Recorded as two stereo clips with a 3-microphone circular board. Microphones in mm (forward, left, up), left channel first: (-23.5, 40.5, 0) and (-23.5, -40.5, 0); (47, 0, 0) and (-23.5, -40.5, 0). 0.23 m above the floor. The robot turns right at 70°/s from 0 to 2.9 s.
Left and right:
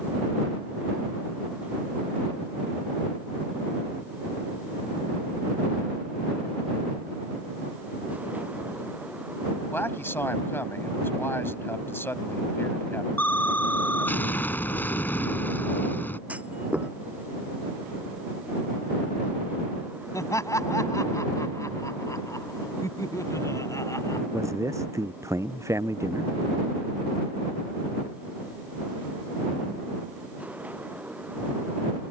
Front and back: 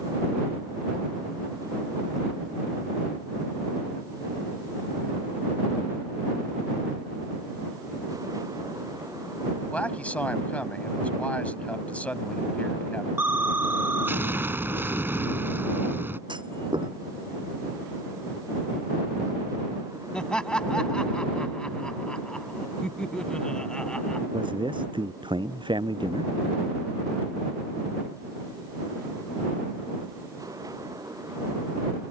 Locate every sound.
9.7 s a man speaking: 80° left
13.2 s an explosion: 155° left
16.3 s a clunk: 165° right
20.1 s laughter: 105° left
24.3 s a man speaking: 140° right